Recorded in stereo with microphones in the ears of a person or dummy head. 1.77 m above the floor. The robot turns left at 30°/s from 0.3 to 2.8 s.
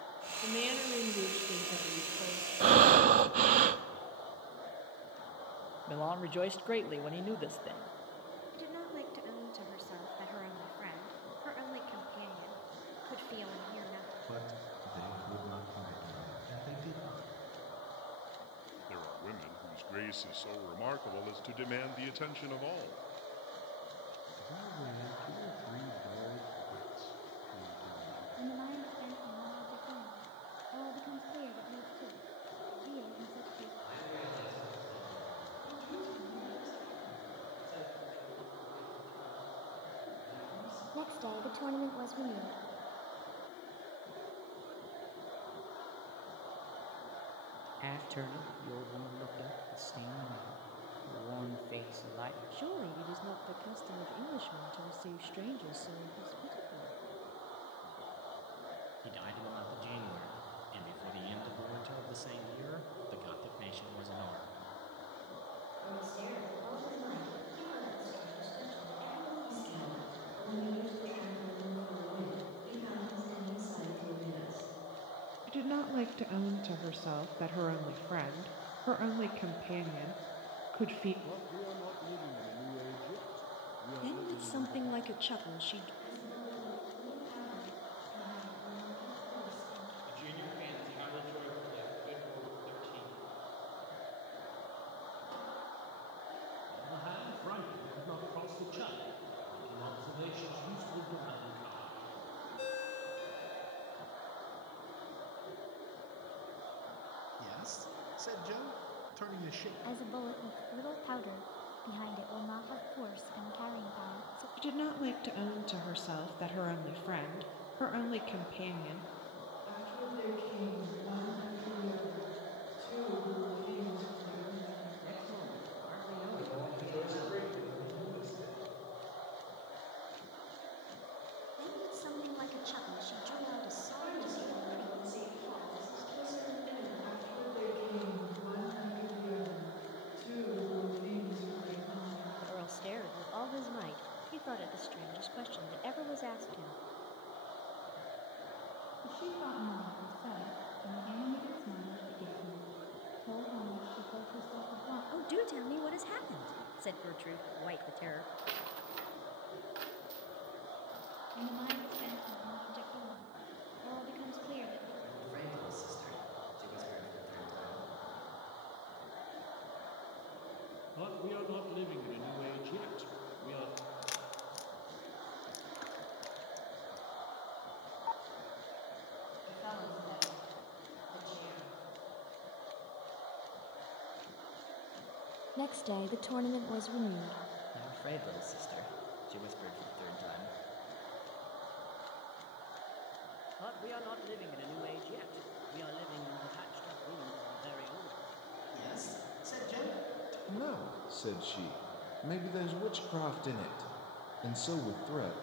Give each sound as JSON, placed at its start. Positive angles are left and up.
{"t": 0.4, "sound": "a woman speaking", "azimuth_deg": 5, "distance_m": 1.8}
{"t": 2.6, "sound": "breathing", "side_deg": -35, "distance_m": 0.5}
{"t": 5.9, "sound": "a man speaking", "side_deg": 10, "distance_m": 0.5}
{"t": 8.5, "sound": "a woman speaking", "side_deg": -15, "distance_m": 1.8}
{"t": 14.3, "sound": "a man speaking", "side_deg": -85, "distance_m": 1.9}
{"t": 18.9, "sound": "a man speaking", "side_deg": 55, "distance_m": 0.7}
{"t": 24.4, "sound": "a man speaking", "side_deg": 75, "distance_m": 1.1}
{"t": 28.4, "sound": "a woman speaking", "side_deg": -25, "distance_m": 0.9}
{"t": 33.8, "sound": "a man speaking", "side_deg": 60, "distance_m": 5.0}
{"t": 35.6, "sound": "a woman speaking", "side_deg": 80, "distance_m": 8.0}
{"t": 40.9, "sound": "a woman speaking", "side_deg": -25, "distance_m": 1.3}
{"t": 47.8, "sound": "a man speaking", "side_deg": -15, "distance_m": 1.1}
{"t": 52.5, "sound": "a woman speaking", "side_deg": -40, "distance_m": 0.5}
{"t": 59.0, "sound": "a man speaking", "side_deg": -65, "distance_m": 1.5}
{"t": 65.8, "sound": "a woman speaking", "side_deg": -35, "distance_m": 6.0}
{"t": 69.4, "sound": "a woman speaking", "side_deg": -35, "distance_m": 9.0}
{"t": 75.5, "sound": "a woman speaking", "side_deg": -40, "distance_m": 0.7}
{"t": 81.2, "sound": "a man speaking", "side_deg": 20, "distance_m": 0.9}
{"t": 84.0, "sound": "a woman speaking", "side_deg": 40, "distance_m": 0.9}
{"t": 86.0, "sound": "a woman speaking", "side_deg": 30, "distance_m": 7.5}
{"t": 90.1, "sound": "a woman speaking", "side_deg": -35, "distance_m": 5.5}
{"t": 95.3, "sound": "a cupboard door", "side_deg": -65, "distance_m": 4.5}
{"t": 96.7, "sound": "a man speaking", "side_deg": -80, "distance_m": 2.0}
{"t": 102.6, "sound": "a ringtone", "side_deg": 25, "distance_m": 2.5}
{"t": 107.4, "sound": "a man speaking", "side_deg": -65, "distance_m": 1.1}
{"t": 109.8, "sound": "a woman speaking", "side_deg": 20, "distance_m": 0.6}
{"t": 114.6, "sound": "a woman speaking", "side_deg": 30, "distance_m": 1.0}
{"t": 119.7, "sound": "a woman speaking", "side_deg": 60, "distance_m": 8.0}
{"t": 125.0, "sound": "a man speaking", "side_deg": -55, "distance_m": 2.5}
{"t": 126.3, "sound": "a man speaking", "side_deg": 15, "distance_m": 6.0}
{"t": 131.6, "sound": "a woman speaking", "side_deg": -80, "distance_m": 2.5}
{"t": 133.9, "sound": "a woman speaking", "side_deg": -65, "distance_m": 7.5}
{"t": 137.0, "sound": "a woman speaking", "side_deg": 55, "distance_m": 7.5}
{"t": 142.4, "sound": "a woman speaking", "side_deg": 5, "distance_m": 0.9}
{"t": 149.0, "sound": "a woman speaking", "side_deg": 30, "distance_m": 1.9}
{"t": 155.1, "sound": "a woman speaking", "side_deg": 45, "distance_m": 0.8}
{"t": 158.4, "sound": "a rattle", "side_deg": -60, "distance_m": 0.6}
{"t": 161.3, "sound": "a woman speaking", "side_deg": -35, "distance_m": 3.5}
{"t": 165.0, "sound": "a man speaking", "side_deg": -60, "distance_m": 4.0}
{"t": 170.9, "sound": "a man speaking", "side_deg": 55, "distance_m": 2.0}
{"t": 173.8, "sound": "a crack", "side_deg": 75, "distance_m": 0.6}
{"t": 179.5, "sound": "a woman speaking", "side_deg": 15, "distance_m": 4.0}
{"t": 185.6, "sound": "a woman speaking", "side_deg": 15, "distance_m": 0.6}
{"t": 187.7, "sound": "a man speaking", "side_deg": 25, "distance_m": 1.4}
{"t": 193.6, "sound": "a man speaking", "side_deg": 10, "distance_m": 1.2}
{"t": 198.7, "sound": "a man speaking", "side_deg": 75, "distance_m": 4.5}
{"t": 200.5, "sound": "a man speaking", "side_deg": 25, "distance_m": 1.0}